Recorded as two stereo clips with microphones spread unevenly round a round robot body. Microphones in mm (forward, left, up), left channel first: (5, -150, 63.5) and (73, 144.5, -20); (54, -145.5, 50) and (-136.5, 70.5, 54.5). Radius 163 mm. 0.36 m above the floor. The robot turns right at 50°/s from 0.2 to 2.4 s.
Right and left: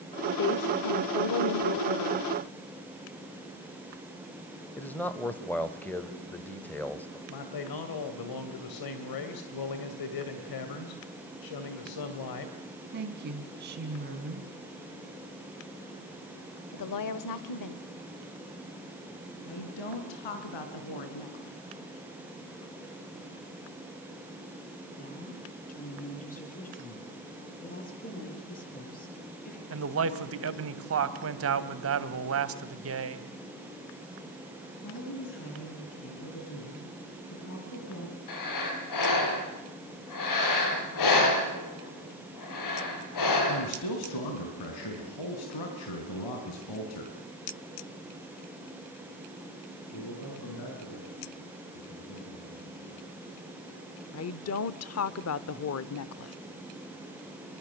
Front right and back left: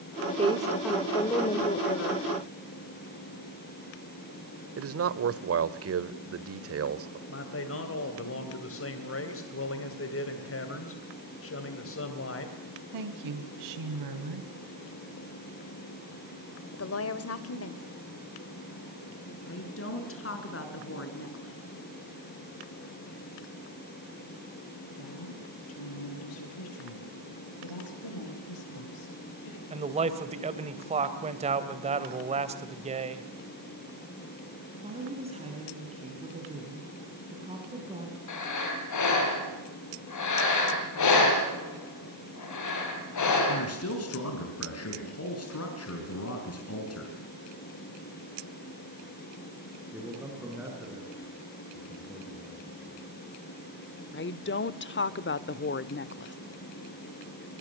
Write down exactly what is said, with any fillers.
based on a fundamental assumption. It is not worthwhile to give the details. Might they not all belong to the same race, dwelling as they did in caverns, shunning the sunlight? Thank you, Shannon. The lawyer was not convinced. We don't talk about the board necklace. And the life of the ebony clock went out with that of the last of the gay. Under still stronger pressure, the whole structure of the rock is altered. I don't talk about the horrid necklace.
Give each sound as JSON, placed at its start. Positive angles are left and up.
{"t": 0.4, "sound": "a woman speaking", "azimuth_deg": -165, "distance_m": 1.7}
{"t": 4.8, "sound": "a man speaking", "azimuth_deg": 160, "distance_m": 1.6}
{"t": 7.3, "sound": "a man speaking", "azimuth_deg": -85, "distance_m": 2.5}
{"t": 12.9, "sound": "a woman speaking", "azimuth_deg": 130, "distance_m": 3.0}
{"t": 16.7, "sound": "a woman speaking", "azimuth_deg": -75, "distance_m": 1.8}
{"t": 19.4, "sound": "a woman speaking", "azimuth_deg": -95, "distance_m": 5.0}
{"t": 25.0, "sound": "a woman speaking", "azimuth_deg": -35, "distance_m": 9.0}
{"t": 29.7, "sound": "a man speaking", "azimuth_deg": 65, "distance_m": 2.5}
{"t": 34.8, "sound": "a woman speaking", "azimuth_deg": -160, "distance_m": 5.0}
{"t": 38.3, "sound": "breathing", "azimuth_deg": -75, "distance_m": 5.5}
{"t": 43.5, "sound": "a man speaking", "azimuth_deg": -90, "distance_m": 4.5}
{"t": 49.9, "sound": "a man speaking", "azimuth_deg": -145, "distance_m": 7.0}
{"t": 54.1, "sound": "a woman speaking", "azimuth_deg": -65, "distance_m": 1.0}